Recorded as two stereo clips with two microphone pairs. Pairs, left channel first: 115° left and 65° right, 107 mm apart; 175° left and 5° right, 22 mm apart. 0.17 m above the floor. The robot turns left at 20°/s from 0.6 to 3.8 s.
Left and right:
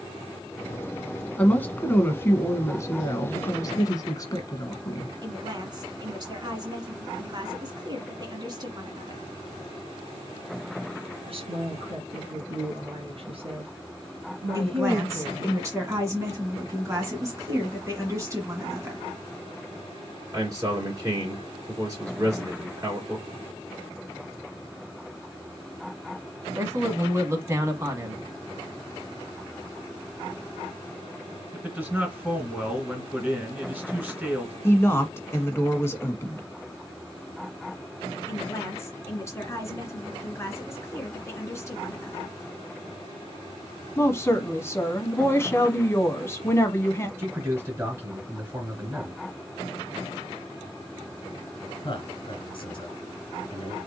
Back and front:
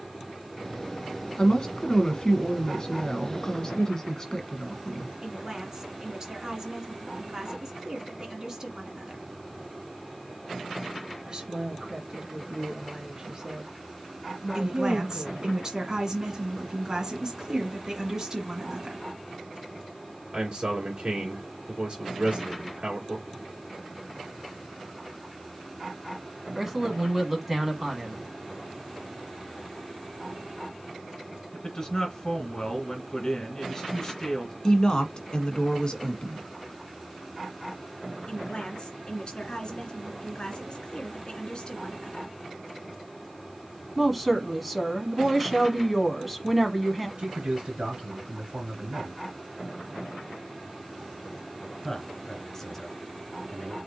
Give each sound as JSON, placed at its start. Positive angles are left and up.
{"t": 1.4, "sound": "a woman speaking", "azimuth_deg": 180, "distance_m": 1.2}
{"t": 5.2, "sound": "a woman speaking", "azimuth_deg": -45, "distance_m": 1.6}
{"t": 11.3, "sound": "a woman speaking", "azimuth_deg": -55, "distance_m": 2.0}
{"t": 14.5, "sound": "a woman speaking", "azimuth_deg": -30, "distance_m": 1.9}
{"t": 20.3, "sound": "a man speaking", "azimuth_deg": -10, "distance_m": 2.5}
{"t": 26.5, "sound": "a man speaking", "azimuth_deg": -45, "distance_m": 1.3}
{"t": 31.5, "sound": "a man speaking", "azimuth_deg": -140, "distance_m": 1.7}
{"t": 34.6, "sound": "a woman speaking", "azimuth_deg": 170, "distance_m": 1.3}
{"t": 38.3, "sound": "a woman speaking", "azimuth_deg": 170, "distance_m": 1.9}
{"t": 44.0, "sound": "a woman speaking", "azimuth_deg": 85, "distance_m": 1.1}
{"t": 47.2, "sound": "a man speaking", "azimuth_deg": 0, "distance_m": 3.0}
{"t": 51.8, "sound": "a man speaking", "azimuth_deg": 110, "distance_m": 2.0}